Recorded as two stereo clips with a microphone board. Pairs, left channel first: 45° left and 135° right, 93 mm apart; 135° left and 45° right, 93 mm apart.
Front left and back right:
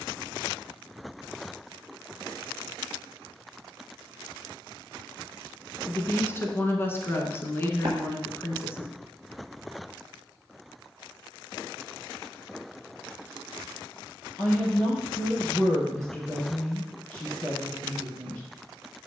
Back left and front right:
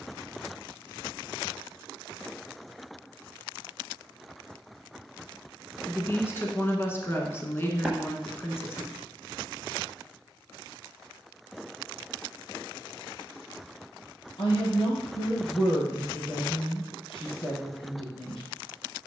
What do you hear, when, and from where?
5.9 s a woman speaking: 90° left, 1.5 m
7.8 s tapping: 120° right, 1.6 m
14.4 s a woman speaking: 125° left, 3.5 m